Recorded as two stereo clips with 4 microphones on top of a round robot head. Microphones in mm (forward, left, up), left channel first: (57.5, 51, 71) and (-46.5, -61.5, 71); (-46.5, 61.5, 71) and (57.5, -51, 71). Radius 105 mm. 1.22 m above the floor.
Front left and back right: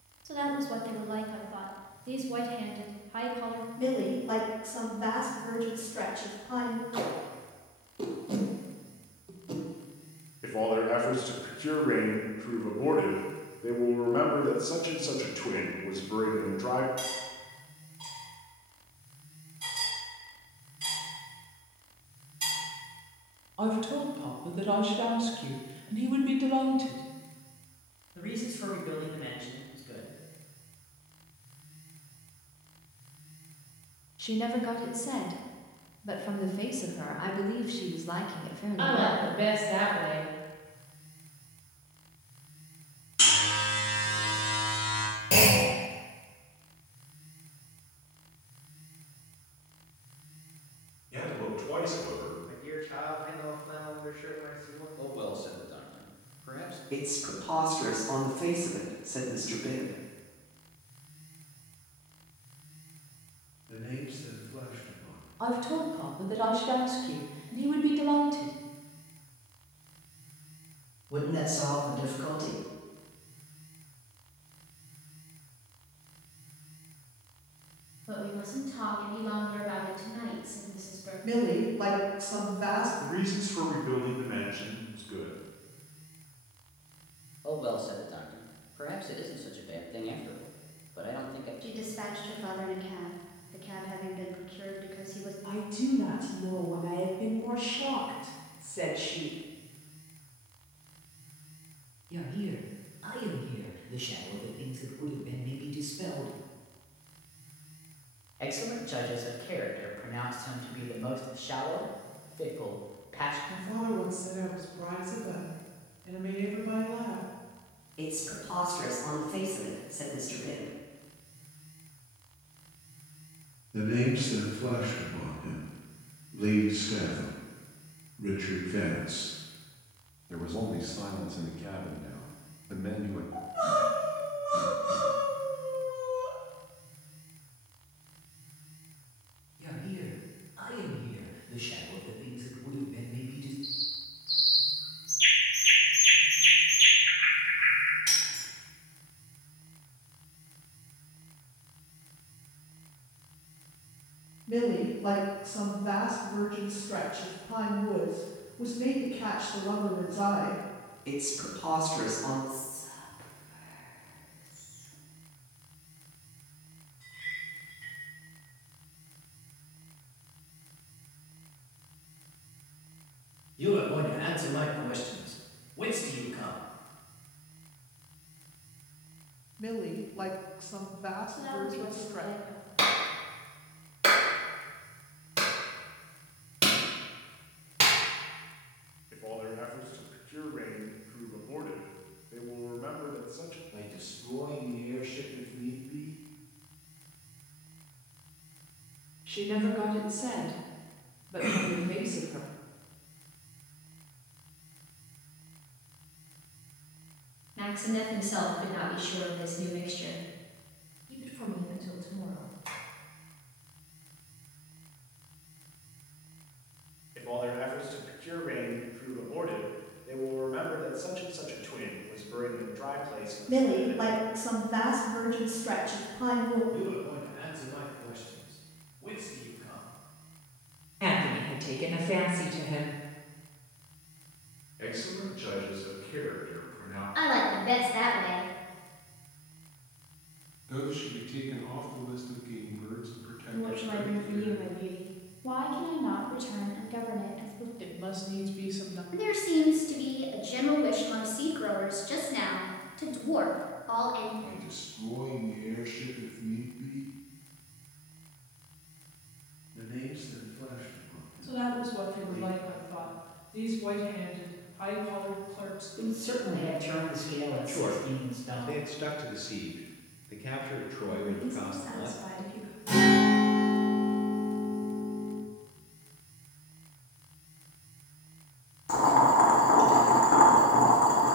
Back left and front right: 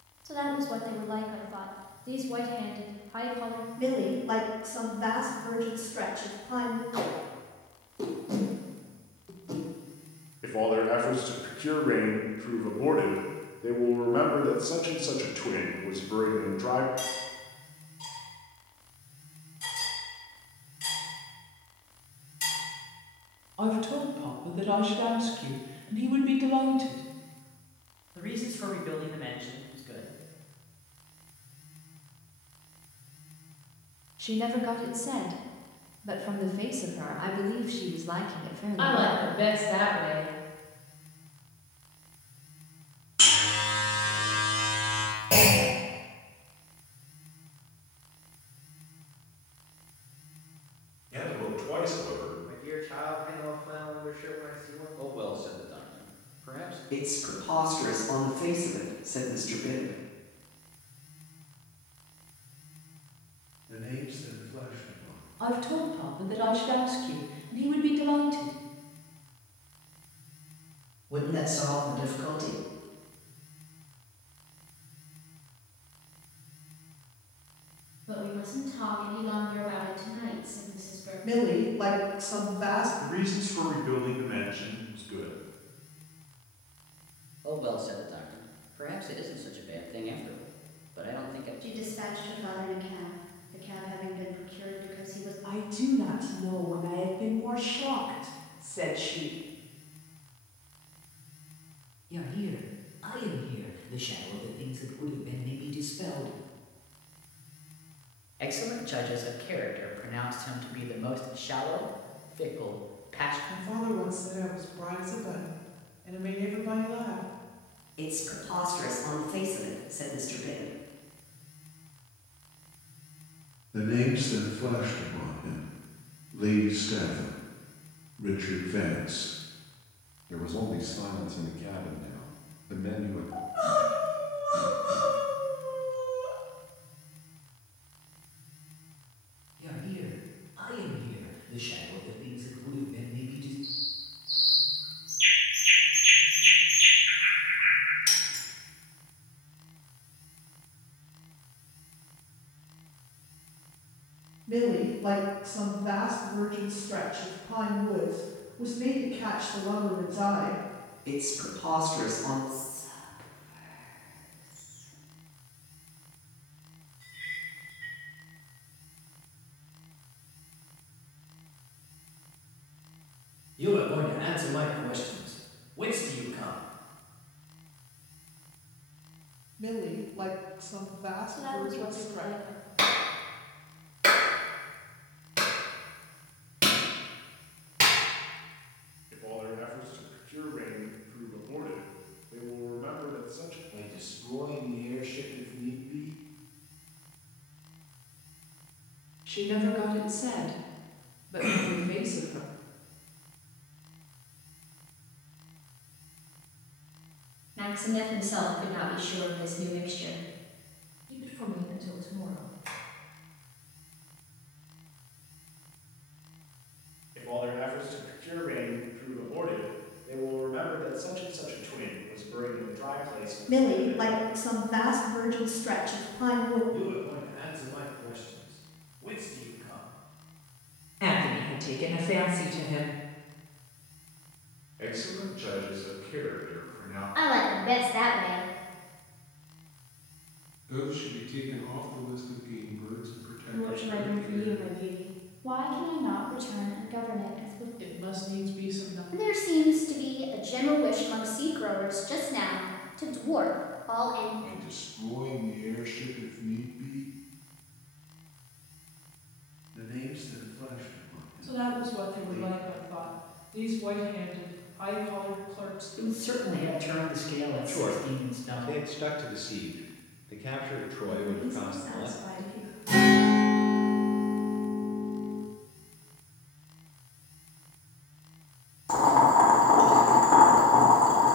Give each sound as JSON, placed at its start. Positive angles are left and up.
{"t": 0.2, "sound": "a woman speaking", "azimuth_deg": -110, "distance_m": 0.6}
{"t": 3.8, "sound": "a woman speaking", "azimuth_deg": -10, "distance_m": 1.4}
{"t": 6.9, "sound": "tape being pulled", "azimuth_deg": -100, "distance_m": 0.6}
{"t": 10.4, "sound": "a man speaking", "azimuth_deg": 90, "distance_m": 0.7}
{"t": 17.0, "sound": "cutlery clinking", "azimuth_deg": 170, "distance_m": 0.8}
{"t": 23.6, "sound": "a woman speaking", "azimuth_deg": -85, "distance_m": 0.6}
{"t": 28.1, "sound": "a man speaking", "azimuth_deg": 50, "distance_m": 1.0}
{"t": 34.2, "sound": "a woman speaking", "azimuth_deg": 5, "distance_m": 0.6}
{"t": 38.8, "sound": "a woman speaking", "azimuth_deg": -170, "distance_m": 0.9}
{"t": 43.2, "sound": "a buzzer", "azimuth_deg": 25, "distance_m": 1.8}
{"t": 45.3, "sound": "a clunk", "azimuth_deg": 35, "distance_m": 1.0}
{"t": 51.1, "sound": "a man speaking", "azimuth_deg": 15, "distance_m": 1.7}
{"t": 52.5, "sound": "a man speaking", "azimuth_deg": 25, "distance_m": 1.1}
{"t": 55.0, "sound": "a man speaking", "azimuth_deg": 35, "distance_m": 0.6}
{"t": 56.9, "sound": "a woman speaking", "azimuth_deg": 150, "distance_m": 0.7}
{"t": 63.7, "sound": "a man speaking", "azimuth_deg": -10, "distance_m": 1.6}
{"t": 65.4, "sound": "a woman speaking", "azimuth_deg": -65, "distance_m": 0.7}
{"t": 71.1, "sound": "a man speaking", "azimuth_deg": 20, "distance_m": 1.6}
{"t": 78.1, "sound": "a woman speaking", "azimuth_deg": -45, "distance_m": 1.1}
{"t": 81.2, "sound": "a woman speaking", "azimuth_deg": -135, "distance_m": 1.2}
{"t": 83.0, "sound": "a man speaking", "azimuth_deg": -60, "distance_m": 0.7}
{"t": 87.4, "sound": "a man speaking", "azimuth_deg": -15, "distance_m": 0.5}
{"t": 91.6, "sound": "a woman speaking", "azimuth_deg": -50, "distance_m": 0.7}
{"t": 95.4, "sound": "a woman speaking", "azimuth_deg": 20, "distance_m": 1.7}
{"t": 102.1, "sound": "a man speaking", "azimuth_deg": -175, "distance_m": 0.8}
{"t": 108.4, "sound": "a man speaking", "azimuth_deg": 120, "distance_m": 0.7}
{"t": 113.5, "sound": "a woman speaking", "azimuth_deg": -135, "distance_m": 1.1}
{"t": 118.0, "sound": "a woman speaking", "azimuth_deg": 130, "distance_m": 0.9}
{"t": 123.7, "sound": "a man speaking", "azimuth_deg": -150, "distance_m": 0.9}
{"t": 130.3, "sound": "a man speaking", "azimuth_deg": 145, "distance_m": 1.0}
{"t": 133.3, "sound": "crying", "azimuth_deg": -160, "distance_m": 0.9}
{"t": 139.6, "sound": "a man speaking", "azimuth_deg": 15, "distance_m": 1.6}
{"t": 143.6, "sound": "a bird", "azimuth_deg": -20, "distance_m": 1.4}
{"t": 148.1, "sound": "breaking glass", "azimuth_deg": 135, "distance_m": 1.0}
{"t": 154.5, "sound": "a woman speaking", "azimuth_deg": -5, "distance_m": 0.9}
{"t": 161.1, "sound": "a woman speaking", "azimuth_deg": -40, "distance_m": 1.4}
{"t": 162.5, "sound": "whispering", "azimuth_deg": 35, "distance_m": 1.2}
{"t": 167.0, "sound": "a clink", "azimuth_deg": -25, "distance_m": 1.4}
{"t": 173.6, "sound": "a man speaking", "azimuth_deg": 5, "distance_m": 1.2}
{"t": 179.6, "sound": "a woman speaking", "azimuth_deg": -30, "distance_m": 0.6}
{"t": 181.3, "sound": "a woman speaking", "azimuth_deg": 45, "distance_m": 0.8}
{"t": 182.8, "sound": "a clap", "azimuth_deg": -80, "distance_m": 0.8}
{"t": 189.1, "sound": "a man speaking", "azimuth_deg": -30, "distance_m": 0.8}
{"t": 193.7, "sound": "a man speaking", "azimuth_deg": 15, "distance_m": 1.8}
{"t": 199.3, "sound": "a woman speaking", "azimuth_deg": 145, "distance_m": 0.8}
{"t": 201.4, "sound": "throat clearing", "azimuth_deg": 20, "distance_m": 1.9}
{"t": 207.6, "sound": "a woman speaking", "azimuth_deg": 0, "distance_m": 1.3}
{"t": 211.1, "sound": "a woman speaking", "azimuth_deg": 15, "distance_m": 1.4}
{"t": 212.7, "sound": "tapping", "azimuth_deg": -80, "distance_m": 1.1}
{"t": 217.2, "sound": "a man speaking", "azimuth_deg": -40, "distance_m": 1.1}
{"t": 223.5, "sound": "a woman speaking", "azimuth_deg": 150, "distance_m": 0.5}
{"t": 226.7, "sound": "a man speaking", "azimuth_deg": -20, "distance_m": 1.9}
{"t": 231.0, "sound": "a woman speaking", "azimuth_deg": 150, "distance_m": 0.9}
{"t": 234.8, "sound": "a man speaking", "azimuth_deg": 25, "distance_m": 0.9}
{"t": 237.2, "sound": "a woman speaking", "azimuth_deg": 30, "distance_m": 1.2}
{"t": 240.7, "sound": "a man speaking", "azimuth_deg": -40, "distance_m": 1.3}
{"t": 243.5, "sound": "a woman speaking", "azimuth_deg": -50, "distance_m": 1.2}
{"t": 245.4, "sound": "a woman speaking", "azimuth_deg": 0, "distance_m": 0.8}
{"t": 247.8, "sound": "a woman speaking", "azimuth_deg": -45, "distance_m": 0.7}
{"t": 249.1, "sound": "a woman speaking", "azimuth_deg": 60, "distance_m": 0.5}
{"t": 254.4, "sound": "a man speaking", "azimuth_deg": -135, "distance_m": 1.3}
{"t": 259.7, "sound": "a man speaking", "azimuth_deg": 20, "distance_m": 1.8}
{"t": 261.4, "sound": "a woman speaking", "azimuth_deg": 5, "distance_m": 1.4}
{"t": 266.0, "sound": "a man speaking", "azimuth_deg": 160, "distance_m": 0.8}
{"t": 267.7, "sound": "a man speaking", "azimuth_deg": 75, "distance_m": 0.7}
{"t": 271.1, "sound": "a woman speaking", "azimuth_deg": -25, "distance_m": 1.8}
{"t": 272.9, "sound": "a guitar", "azimuth_deg": -30, "distance_m": 1.3}
{"t": 278.9, "sound": "boiling", "azimuth_deg": 70, "distance_m": 0.5}